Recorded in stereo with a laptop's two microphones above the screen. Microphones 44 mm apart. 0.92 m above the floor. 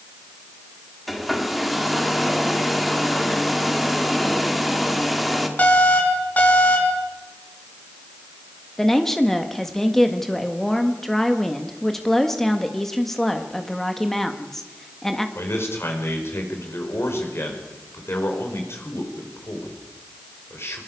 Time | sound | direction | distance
1.1 | a hair dryer | centre (ahead or behind) | 1.5 m
5.6 | an alarm | 40° left (ahead or behind) | 6 m
8.8 | a woman speaking | 5° left (ahead or behind) | 1.5 m
15.3 | a man speaking | 75° left (ahead or behind) | 4.5 m